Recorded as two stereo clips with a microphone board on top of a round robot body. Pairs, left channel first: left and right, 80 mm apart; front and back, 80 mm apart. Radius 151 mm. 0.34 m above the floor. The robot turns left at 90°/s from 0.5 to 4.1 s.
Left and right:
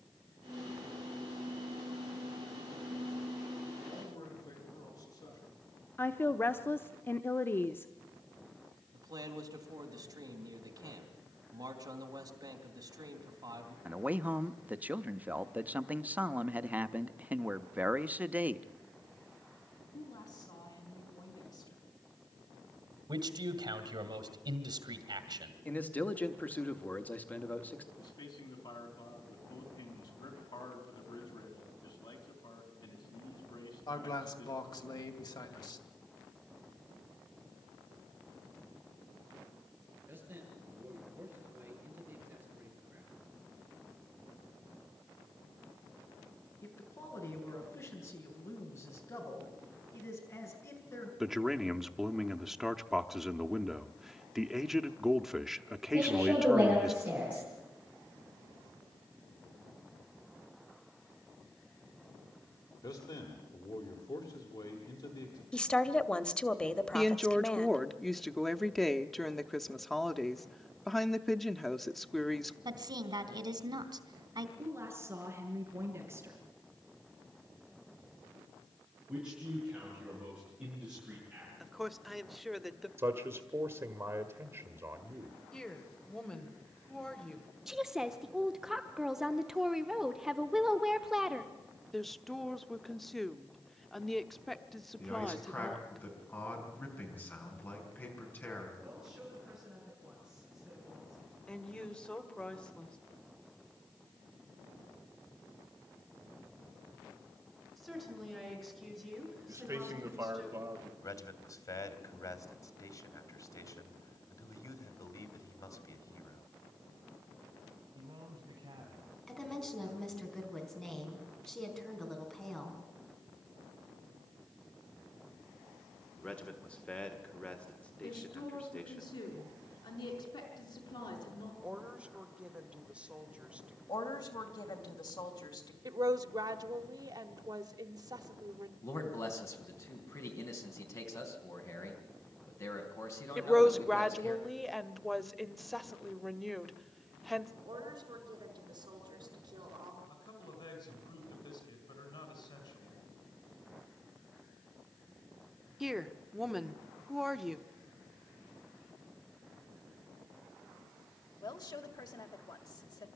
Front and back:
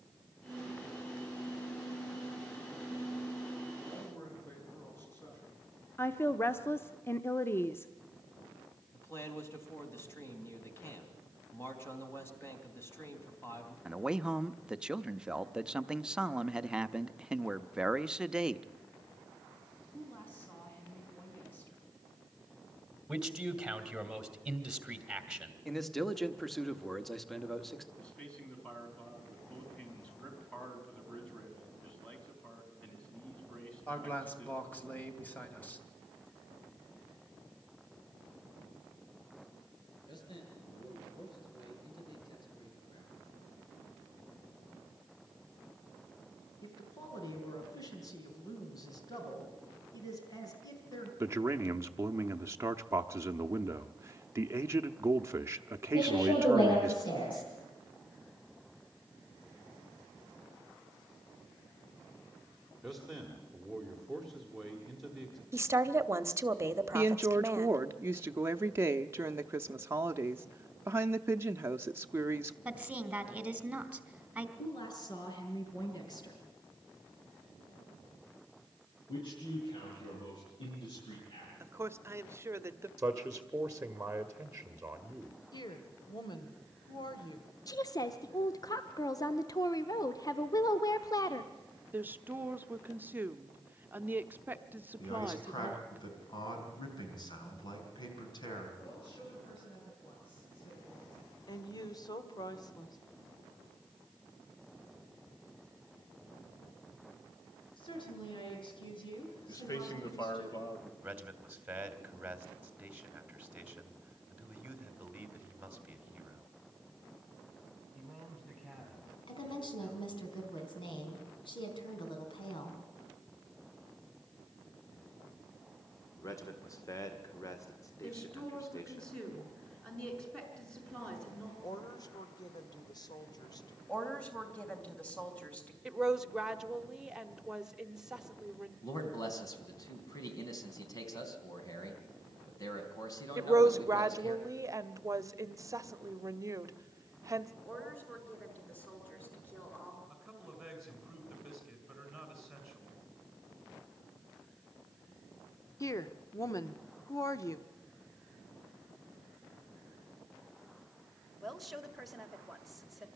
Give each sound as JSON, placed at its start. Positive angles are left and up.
{"t": 3.9, "sound": "a man speaking", "azimuth_deg": 85, "distance_m": 7.0}
{"t": 6.0, "sound": "a woman speaking", "azimuth_deg": 45, "distance_m": 1.0}
{"t": 8.9, "sound": "a man speaking", "azimuth_deg": -60, "distance_m": 3.5}
{"t": 13.8, "sound": "a man speaking", "azimuth_deg": -120, "distance_m": 0.9}
{"t": 19.9, "sound": "a woman speaking", "azimuth_deg": 65, "distance_m": 5.0}
{"t": 23.1, "sound": "a man speaking", "azimuth_deg": -100, "distance_m": 2.5}
{"t": 25.6, "sound": "a man speaking", "azimuth_deg": 80, "distance_m": 1.5}
{"t": 28.0, "sound": "a man speaking", "azimuth_deg": 75, "distance_m": 4.5}
{"t": 33.9, "sound": "a man speaking", "azimuth_deg": 65, "distance_m": 2.5}
{"t": 40.1, "sound": "a man speaking", "azimuth_deg": -25, "distance_m": 9.0}
{"t": 46.6, "sound": "a man speaking", "azimuth_deg": 40, "distance_m": 5.5}
{"t": 51.2, "sound": "a man speaking", "azimuth_deg": -175, "distance_m": 0.9}
{"t": 55.9, "sound": "a woman speaking", "azimuth_deg": -15, "distance_m": 9.0}
{"t": 62.8, "sound": "a man speaking", "azimuth_deg": 90, "distance_m": 2.5}
{"t": 65.5, "sound": "a woman speaking", "azimuth_deg": 160, "distance_m": 1.4}
{"t": 66.9, "sound": "a woman speaking", "azimuth_deg": 175, "distance_m": 0.9}
{"t": 72.7, "sound": "a woman speaking", "azimuth_deg": -105, "distance_m": 2.5}
{"t": 74.6, "sound": "a woman speaking", "azimuth_deg": -35, "distance_m": 6.0}
{"t": 79.1, "sound": "a man speaking", "azimuth_deg": -10, "distance_m": 7.0}
{"t": 81.6, "sound": "a man speaking", "azimuth_deg": -175, "distance_m": 1.2}
{"t": 83.0, "sound": "a man speaking", "azimuth_deg": -115, "distance_m": 1.6}
{"t": 85.5, "sound": "a woman speaking", "azimuth_deg": 10, "distance_m": 2.5}
{"t": 87.7, "sound": "a woman speaking", "azimuth_deg": -10, "distance_m": 1.1}
{"t": 91.9, "sound": "a woman speaking", "azimuth_deg": 175, "distance_m": 1.2}
{"t": 95.0, "sound": "a man speaking", "azimuth_deg": 25, "distance_m": 5.5}
{"t": 98.8, "sound": "a woman speaking", "azimuth_deg": -5, "distance_m": 6.5}
{"t": 101.5, "sound": "a woman speaking", "azimuth_deg": 15, "distance_m": 2.0}
{"t": 107.8, "sound": "a woman speaking", "azimuth_deg": 0, "distance_m": 7.5}
{"t": 109.5, "sound": "a man speaking", "azimuth_deg": -40, "distance_m": 2.5}
{"t": 111.0, "sound": "a man speaking", "azimuth_deg": 110, "distance_m": 2.5}
{"t": 117.9, "sound": "a man speaking", "azimuth_deg": -80, "distance_m": 3.5}
{"t": 119.3, "sound": "a woman speaking", "azimuth_deg": 5, "distance_m": 4.0}
{"t": 126.2, "sound": "a man speaking", "azimuth_deg": 20, "distance_m": 2.0}
{"t": 128.0, "sound": "a woman speaking", "azimuth_deg": 80, "distance_m": 5.5}
{"t": 131.6, "sound": "a woman speaking", "azimuth_deg": -20, "distance_m": 2.5}
{"t": 133.9, "sound": "a woman speaking", "azimuth_deg": 70, "distance_m": 3.5}
{"t": 135.8, "sound": "a woman speaking", "azimuth_deg": -100, "distance_m": 1.5}
{"t": 138.8, "sound": "a man speaking", "azimuth_deg": 40, "distance_m": 3.5}
{"t": 143.4, "sound": "a woman speaking", "azimuth_deg": 180, "distance_m": 1.1}
{"t": 147.7, "sound": "a woman speaking", "azimuth_deg": -70, "distance_m": 6.0}
{"t": 150.1, "sound": "a man speaking", "azimuth_deg": 90, "distance_m": 6.0}
{"t": 155.8, "sound": "a woman speaking", "azimuth_deg": -5, "distance_m": 1.2}
{"t": 161.4, "sound": "a woman speaking", "azimuth_deg": 90, "distance_m": 2.0}